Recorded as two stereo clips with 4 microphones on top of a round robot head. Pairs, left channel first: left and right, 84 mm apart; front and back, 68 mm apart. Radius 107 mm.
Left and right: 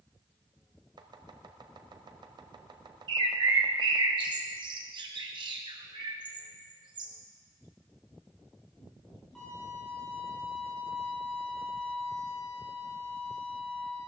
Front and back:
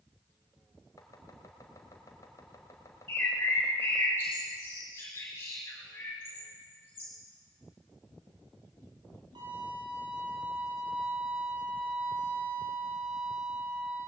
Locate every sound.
1.0 s chopping: 55° right, 1.2 m
3.1 s a bird: 65° right, 1.9 m
9.3 s a violin: 175° left, 7.5 m